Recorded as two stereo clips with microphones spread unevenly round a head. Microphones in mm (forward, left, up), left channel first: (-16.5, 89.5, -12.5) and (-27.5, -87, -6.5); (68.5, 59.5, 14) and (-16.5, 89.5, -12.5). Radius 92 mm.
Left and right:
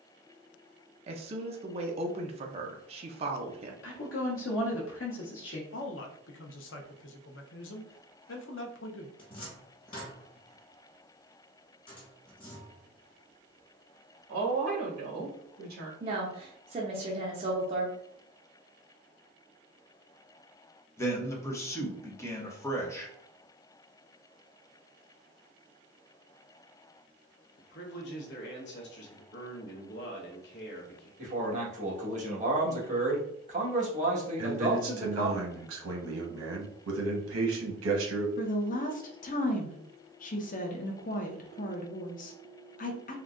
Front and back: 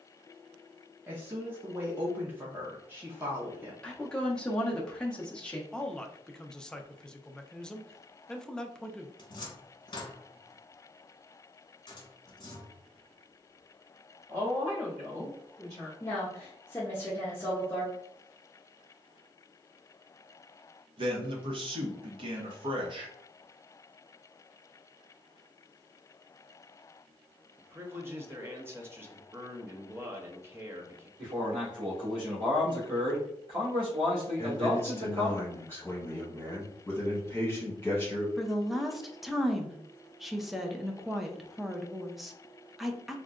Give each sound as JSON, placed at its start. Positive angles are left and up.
{"t": 1.1, "sound": "a woman speaking", "azimuth_deg": -145, "distance_m": 0.6}
{"t": 3.8, "sound": "a woman speaking", "azimuth_deg": 65, "distance_m": 0.7}
{"t": 5.7, "sound": "a man speaking", "azimuth_deg": 70, "distance_m": 0.6}
{"t": 9.2, "sound": "a cupboard door", "azimuth_deg": 20, "distance_m": 1.1}
{"t": 14.3, "sound": "a woman speaking", "azimuth_deg": -130, "distance_m": 1.6}
{"t": 16.0, "sound": "a woman speaking", "azimuth_deg": -100, "distance_m": 0.5}
{"t": 21.0, "sound": "a man speaking", "azimuth_deg": 160, "distance_m": 0.9}
{"t": 27.6, "sound": "a man speaking", "azimuth_deg": 105, "distance_m": 0.9}
{"t": 31.2, "sound": "a man speaking", "azimuth_deg": -145, "distance_m": 1.4}
{"t": 34.4, "sound": "a man speaking", "azimuth_deg": -100, "distance_m": 0.9}
{"t": 38.4, "sound": "a woman speaking", "azimuth_deg": 90, "distance_m": 0.5}